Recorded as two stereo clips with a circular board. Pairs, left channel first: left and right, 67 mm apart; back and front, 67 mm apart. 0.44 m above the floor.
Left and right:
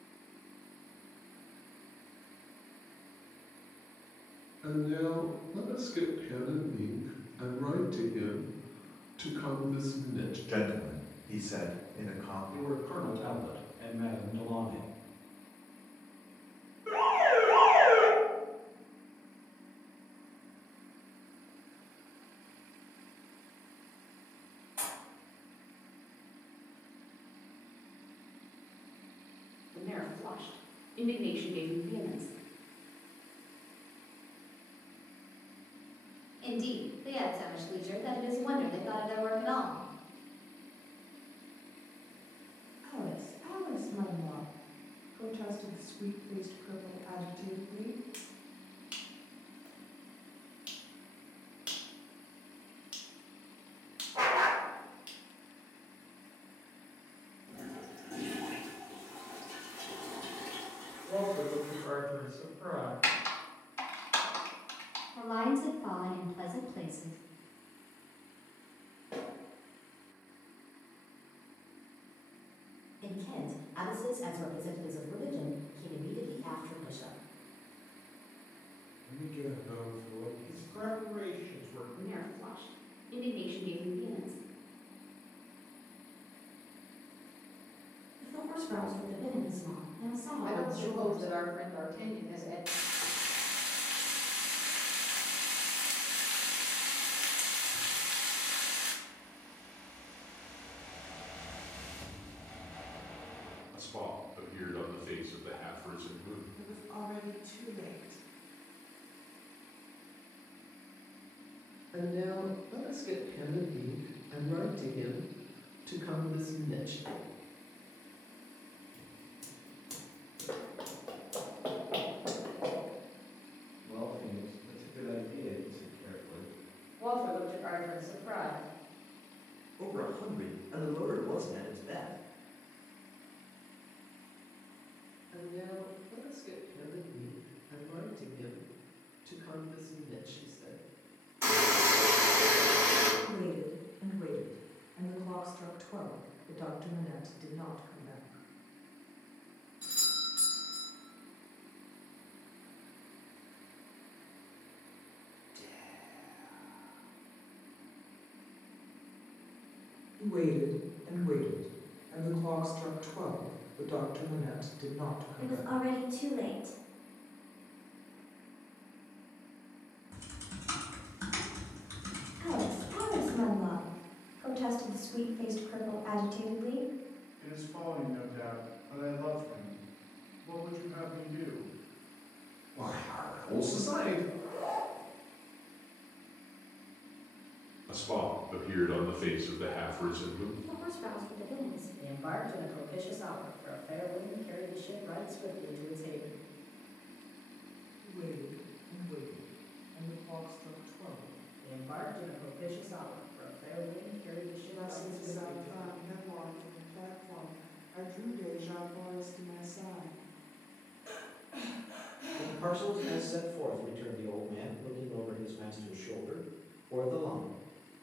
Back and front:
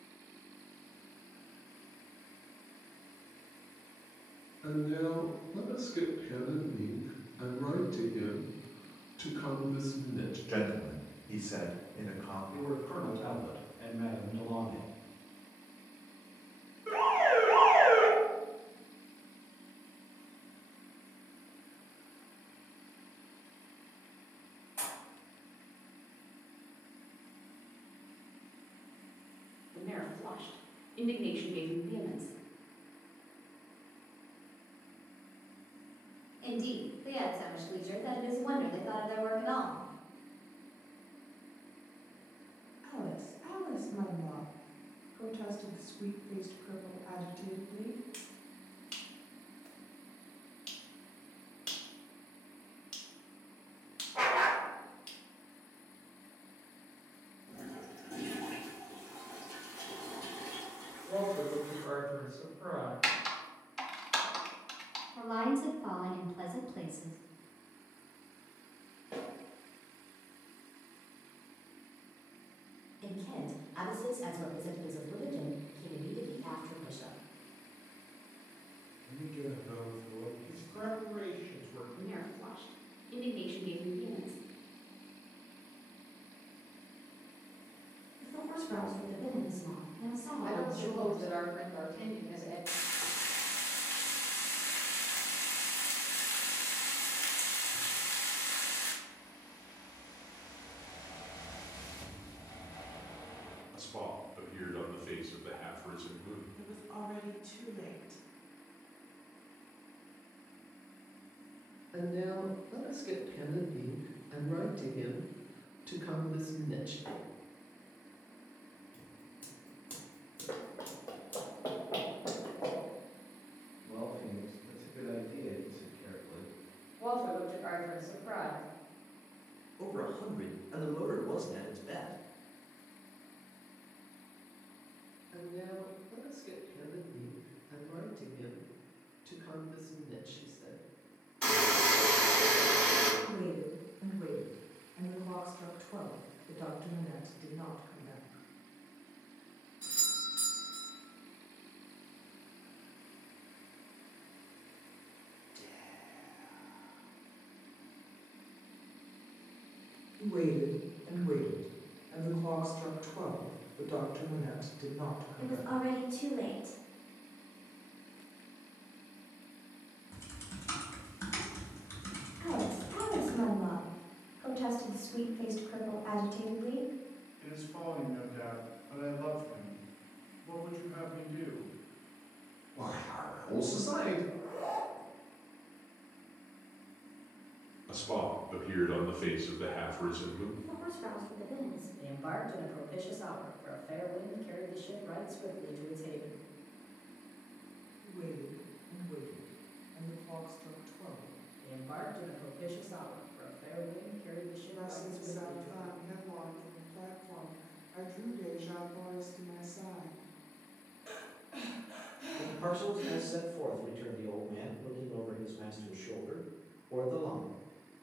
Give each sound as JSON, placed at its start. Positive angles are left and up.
{"t": 4.6, "sound": "a woman speaking", "azimuth_deg": -165, "distance_m": 1.9}
{"t": 10.5, "sound": "a man speaking", "azimuth_deg": -125, "distance_m": 1.3}
{"t": 12.5, "sound": "a man speaking", "azimuth_deg": -125, "distance_m": 1.9}
{"t": 16.9, "sound": "an alarm", "azimuth_deg": -35, "distance_m": 1.7}
{"t": 24.8, "sound": "a pop", "azimuth_deg": -135, "distance_m": 1.7}
{"t": 29.7, "sound": "a woman speaking", "azimuth_deg": -80, "distance_m": 1.3}
{"t": 36.4, "sound": "a woman speaking", "azimuth_deg": 180, "distance_m": 1.4}
{"t": 42.8, "sound": "a woman speaking", "azimuth_deg": -125, "distance_m": 1.2}
{"t": 48.1, "sound": "a finger snap", "azimuth_deg": -115, "distance_m": 0.8}
{"t": 54.1, "sound": "a dog barking", "azimuth_deg": -80, "distance_m": 0.8}
{"t": 57.5, "sound": "a toilet flushing", "azimuth_deg": -120, "distance_m": 1.8}
{"t": 61.1, "sound": "a woman speaking", "azimuth_deg": -40, "distance_m": 1.2}
{"t": 63.0, "sound": "typing on a keyboard", "azimuth_deg": 95, "distance_m": 0.6}
{"t": 65.2, "sound": "a woman speaking", "azimuth_deg": 35, "distance_m": 0.9}
{"t": 69.1, "sound": "a snare drum", "azimuth_deg": -40, "distance_m": 0.9}
{"t": 73.0, "sound": "a woman speaking", "azimuth_deg": 75, "distance_m": 1.3}
{"t": 79.1, "sound": "a man speaking", "azimuth_deg": 55, "distance_m": 0.8}
{"t": 80.5, "sound": "a man speaking", "azimuth_deg": -50, "distance_m": 1.5}
{"t": 82.0, "sound": "a woman speaking", "azimuth_deg": -75, "distance_m": 0.9}
{"t": 88.2, "sound": "a woman speaking", "azimuth_deg": -125, "distance_m": 1.5}
{"t": 90.4, "sound": "a woman speaking", "azimuth_deg": -120, "distance_m": 1.6}
{"t": 92.7, "sound": "frying", "azimuth_deg": -160, "distance_m": 0.6}
{"t": 99.0, "sound": "a whoosh", "azimuth_deg": 165, "distance_m": 0.5}
{"t": 103.7, "sound": "a man speaking", "azimuth_deg": -70, "distance_m": 0.9}
{"t": 106.6, "sound": "a woman speaking", "azimuth_deg": 110, "distance_m": 1.0}
{"t": 111.9, "sound": "a woman speaking", "azimuth_deg": -50, "distance_m": 0.9}
{"t": 117.0, "sound": "a microwave", "azimuth_deg": 180, "distance_m": 1.0}
{"t": 118.9, "sound": "scissors", "azimuth_deg": -175, "distance_m": 1.1}
{"t": 120.5, "sound": "running footsteps", "azimuth_deg": 135, "distance_m": 0.5}
{"t": 123.8, "sound": "a man speaking", "azimuth_deg": -170, "distance_m": 1.5}
{"t": 127.0, "sound": "a woman speaking", "azimuth_deg": -140, "distance_m": 1.8}
{"t": 129.8, "sound": "a man speaking", "azimuth_deg": -95, "distance_m": 0.9}
{"t": 135.3, "sound": "a woman speaking", "azimuth_deg": 120, "distance_m": 1.1}
{"t": 141.4, "sound": "a buzzer", "azimuth_deg": -110, "distance_m": 1.6}
{"t": 143.2, "sound": "a woman speaking", "azimuth_deg": 10, "distance_m": 0.9}
{"t": 149.8, "sound": "a doorbell", "azimuth_deg": -55, "distance_m": 1.3}
{"t": 155.5, "sound": "whispering", "azimuth_deg": -130, "distance_m": 0.9}
{"t": 160.2, "sound": "a woman speaking", "azimuth_deg": -30, "distance_m": 1.2}
{"t": 165.4, "sound": "a woman speaking", "azimuth_deg": -125, "distance_m": 0.8}
{"t": 170.1, "sound": "typing on a keyboard", "azimuth_deg": -130, "distance_m": 0.7}
{"t": 172.4, "sound": "a woman speaking", "azimuth_deg": -160, "distance_m": 1.5}
{"t": 177.4, "sound": "a man speaking", "azimuth_deg": -100, "distance_m": 1.7}
{"t": 182.8, "sound": "a man speaking", "azimuth_deg": -140, "distance_m": 2.0}
{"t": 184.3, "sound": "a zipper", "azimuth_deg": -160, "distance_m": 1.9}
{"t": 187.9, "sound": "a man speaking", "azimuth_deg": -120, "distance_m": 0.8}
{"t": 190.6, "sound": "a woman speaking", "azimuth_deg": -15, "distance_m": 1.4}
{"t": 192.0, "sound": "a man speaking", "azimuth_deg": -95, "distance_m": 1.8}
{"t": 198.0, "sound": "a woman speaking", "azimuth_deg": -105, "distance_m": 0.8}
{"t": 201.6, "sound": "a man speaking", "azimuth_deg": -85, "distance_m": 0.8}
{"t": 204.7, "sound": "a woman speaking", "azimuth_deg": 70, "distance_m": 1.2}
{"t": 211.1, "sound": "breathing", "azimuth_deg": 100, "distance_m": 0.9}
{"t": 212.4, "sound": "a man speaking", "azimuth_deg": -65, "distance_m": 1.2}